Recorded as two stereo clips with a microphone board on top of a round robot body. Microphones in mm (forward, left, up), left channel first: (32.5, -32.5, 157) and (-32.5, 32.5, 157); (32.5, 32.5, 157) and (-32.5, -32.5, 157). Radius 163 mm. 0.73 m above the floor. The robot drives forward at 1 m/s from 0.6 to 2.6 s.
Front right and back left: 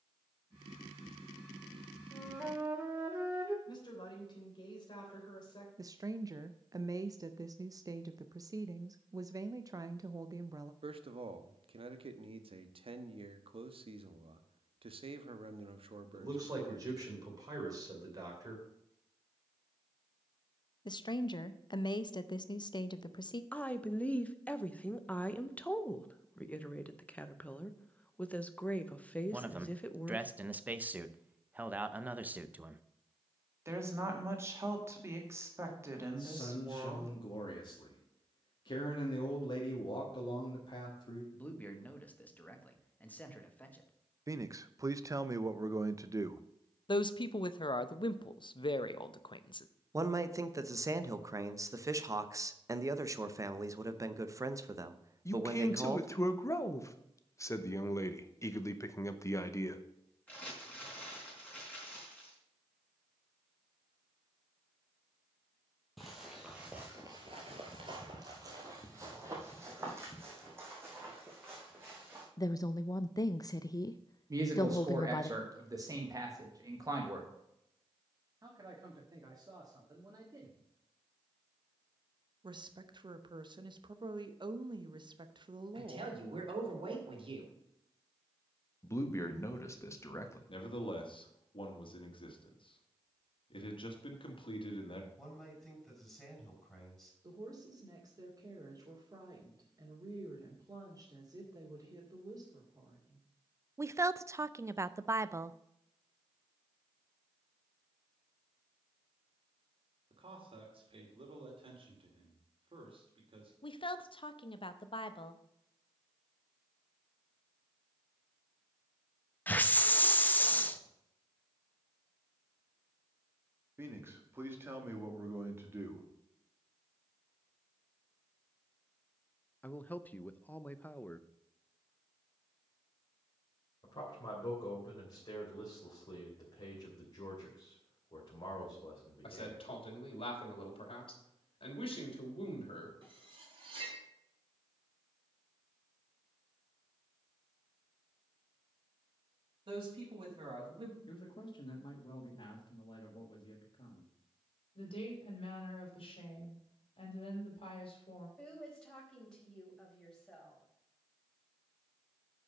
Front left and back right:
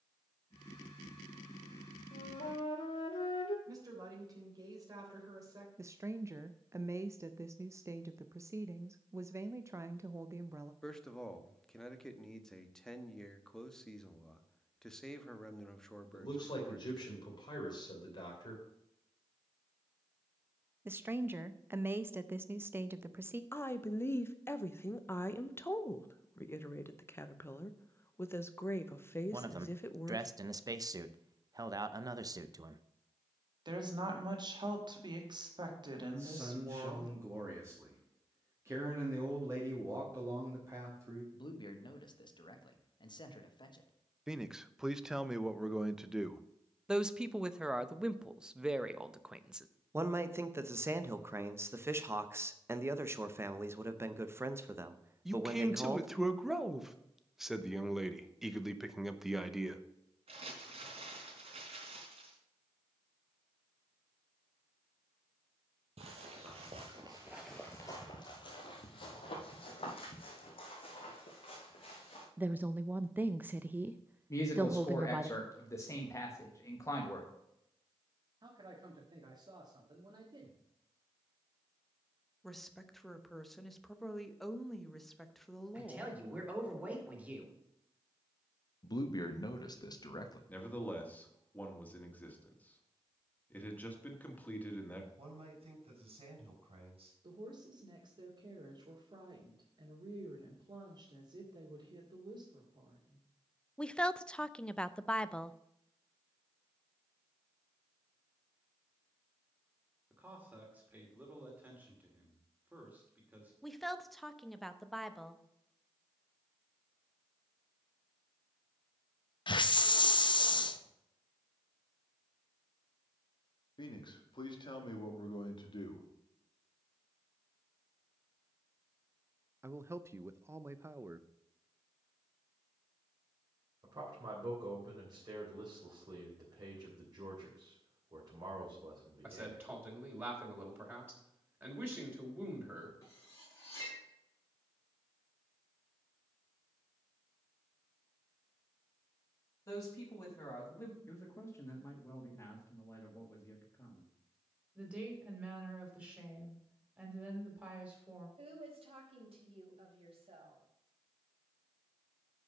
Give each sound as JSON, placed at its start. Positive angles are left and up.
{"t": 2.1, "sound": "a flute", "azimuth_deg": 30, "distance_m": 0.8}
{"t": 3.7, "sound": "a woman speaking", "azimuth_deg": -85, "distance_m": 3.0}
{"t": 5.8, "sound": "a woman speaking", "azimuth_deg": 175, "distance_m": 0.6}
{"t": 10.8, "sound": "a man speaking", "azimuth_deg": 130, "distance_m": 1.1}
{"t": 16.1, "sound": "a man speaking", "azimuth_deg": 85, "distance_m": 3.5}
{"t": 20.9, "sound": "a woman speaking", "azimuth_deg": -70, "distance_m": 0.7}
{"t": 23.5, "sound": "a woman speaking", "azimuth_deg": 15, "distance_m": 1.0}
{"t": 29.3, "sound": "a man speaking", "azimuth_deg": -160, "distance_m": 0.9}
{"t": 33.6, "sound": "a woman speaking", "azimuth_deg": -165, "distance_m": 2.5}
{"t": 36.1, "sound": "a man speaking", "azimuth_deg": -80, "distance_m": 2.0}
{"t": 41.3, "sound": "a man speaking", "azimuth_deg": 25, "distance_m": 1.6}
{"t": 44.3, "sound": "a man speaking", "azimuth_deg": 145, "distance_m": 0.9}
{"t": 46.9, "sound": "a man speaking", "azimuth_deg": -55, "distance_m": 0.8}
{"t": 49.9, "sound": "a man speaking", "azimuth_deg": 170, "distance_m": 1.1}
{"t": 55.2, "sound": "a man speaking", "azimuth_deg": -50, "distance_m": 1.1}
{"t": 60.3, "sound": "crumpling", "azimuth_deg": -120, "distance_m": 4.0}
{"t": 66.0, "sound": "footsteps", "azimuth_deg": -135, "distance_m": 1.3}
{"t": 72.4, "sound": "a woman speaking", "azimuth_deg": -75, "distance_m": 0.6}
{"t": 74.3, "sound": "a woman speaking", "azimuth_deg": 95, "distance_m": 1.6}
{"t": 78.4, "sound": "a man speaking", "azimuth_deg": -175, "distance_m": 1.9}
{"t": 82.4, "sound": "a woman speaking", "azimuth_deg": 130, "distance_m": 1.1}
{"t": 85.8, "sound": "a man speaking", "azimuth_deg": 150, "distance_m": 3.0}
{"t": 88.8, "sound": "a man speaking", "azimuth_deg": 10, "distance_m": 1.3}
{"t": 90.5, "sound": "a man speaking", "azimuth_deg": -30, "distance_m": 1.9}
{"t": 95.2, "sound": "a man speaking", "azimuth_deg": -130, "distance_m": 5.0}
{"t": 97.2, "sound": "a woman speaking", "azimuth_deg": -170, "distance_m": 2.0}
{"t": 103.8, "sound": "a woman speaking", "azimuth_deg": 115, "distance_m": 0.6}
{"t": 110.1, "sound": "a man speaking", "azimuth_deg": 150, "distance_m": 2.5}
{"t": 113.6, "sound": "a woman speaking", "azimuth_deg": -45, "distance_m": 1.0}
{"t": 119.5, "sound": "a hiss", "azimuth_deg": 25, "distance_m": 0.9}
{"t": 123.8, "sound": "a man speaking", "azimuth_deg": 70, "distance_m": 2.0}
{"t": 129.6, "sound": "a man speaking", "azimuth_deg": -105, "distance_m": 0.7}
{"t": 133.8, "sound": "a man speaking", "azimuth_deg": -90, "distance_m": 3.0}
{"t": 139.2, "sound": "a man speaking", "azimuth_deg": -70, "distance_m": 3.0}
{"t": 143.0, "sound": "cutlery clinking", "azimuth_deg": 100, "distance_m": 5.5}
{"t": 149.7, "sound": "a man speaking", "azimuth_deg": 100, "distance_m": 5.0}
{"t": 151.1, "sound": "a man speaking", "azimuth_deg": -15, "distance_m": 1.7}
{"t": 154.8, "sound": "a woman speaking", "azimuth_deg": -60, "distance_m": 3.0}
{"t": 158.4, "sound": "a woman speaking", "azimuth_deg": -130, "distance_m": 4.0}